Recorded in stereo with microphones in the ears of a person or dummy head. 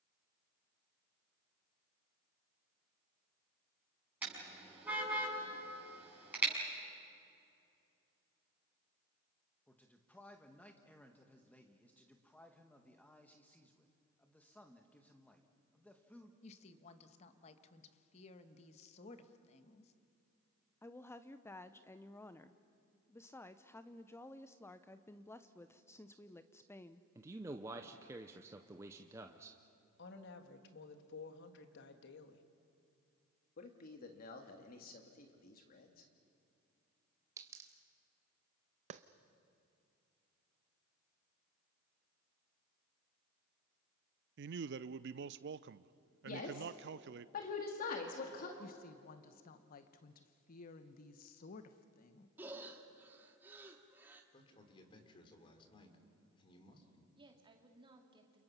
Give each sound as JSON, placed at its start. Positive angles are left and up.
{"t": 4.2, "sound": "a car horn", "side_deg": -10, "distance_m": 6.5}
{"t": 9.7, "sound": "a man speaking", "side_deg": 5, "distance_m": 1.9}
{"t": 16.4, "sound": "a woman speaking", "side_deg": 40, "distance_m": 1.4}
{"t": 20.8, "sound": "a woman speaking", "side_deg": 15, "distance_m": 0.9}
{"t": 27.1, "sound": "a man speaking", "side_deg": -15, "distance_m": 0.8}
{"t": 30.0, "sound": "a woman speaking", "side_deg": 70, "distance_m": 1.9}
{"t": 33.6, "sound": "a man speaking", "side_deg": 55, "distance_m": 2.0}
{"t": 37.4, "sound": "a pop", "side_deg": -15, "distance_m": 2.5}
{"t": 38.9, "sound": "a clap", "side_deg": -40, "distance_m": 0.7}
{"t": 44.4, "sound": "a man speaking", "side_deg": -60, "distance_m": 0.6}
{"t": 46.3, "sound": "a woman speaking", "side_deg": 50, "distance_m": 2.0}
{"t": 48.6, "sound": "a woman speaking", "side_deg": 50, "distance_m": 0.9}
{"t": 52.4, "sound": "breathing", "side_deg": -5, "distance_m": 1.8}
{"t": 54.3, "sound": "a man speaking", "side_deg": 30, "distance_m": 3.0}
{"t": 57.2, "sound": "a woman speaking", "side_deg": -25, "distance_m": 2.5}